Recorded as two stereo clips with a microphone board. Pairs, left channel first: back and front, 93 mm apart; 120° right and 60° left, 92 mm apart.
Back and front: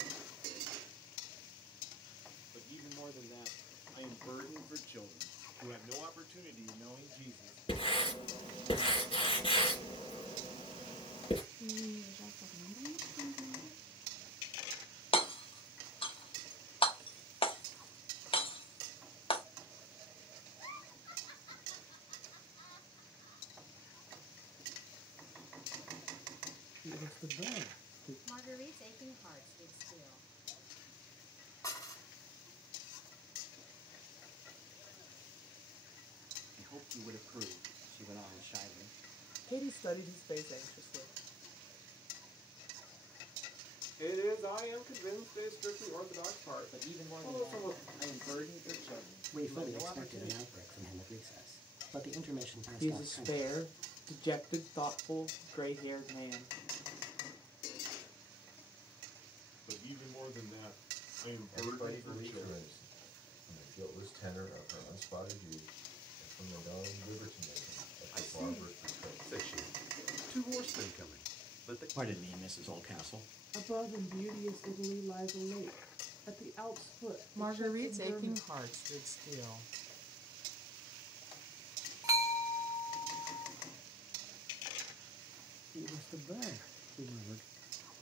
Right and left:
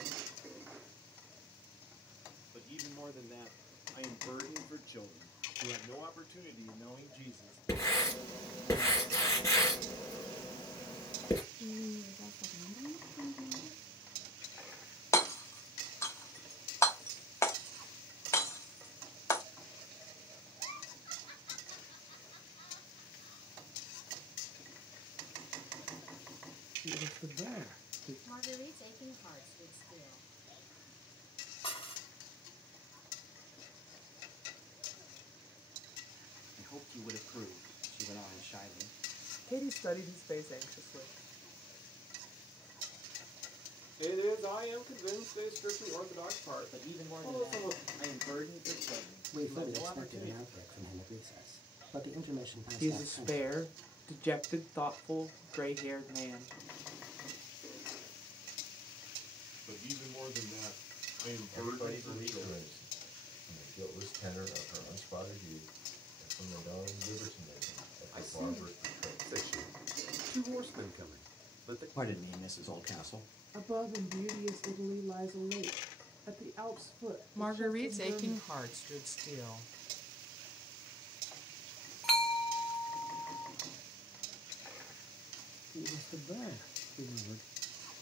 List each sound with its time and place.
2.5 s a man speaking: 170° left, 1.8 m; by 7.6 s 60° right, 1.9 m
7.7 s writing: 175° right, 2.5 m
11.6 s a woman speaking: 145° right, 0.7 m
15.1 s hammering: straight behind, 0.8 m
20.6 s a giggle: 135° right, 2.5 m
26.8 s a man speaking: 135° left, 0.8 m
28.2 s a woman speaking: 105° right, 1.4 m
31.6 s dishes clattering: 125° right, 1.1 m
36.6 s a man speaking: 60° right, 1.6 m
39.5 s a woman speaking: 170° right, 0.7 m
44.0 s a man speaking: 125° right, 2.5 m
46.7 s a man speaking: 165° right, 1.4 m
49.3 s a man speaking: 85° left, 1.2 m
52.8 s a woman speaking: 175° left, 1.3 m
59.7 s a man speaking: 175° left, 2.5 m
61.5 s a man speaking: 140° right, 3 m
68.1 s a man speaking: 100° left, 1.0 m
72.0 s a man speaking: 85° right, 1.1 m
73.5 s a woman speaking: 110° left, 0.8 m
77.3 s a woman speaking: 35° right, 0.8 m
82.0 s a bell: 30° right, 0.9 m
85.7 s a man speaking: 85° right, 0.8 m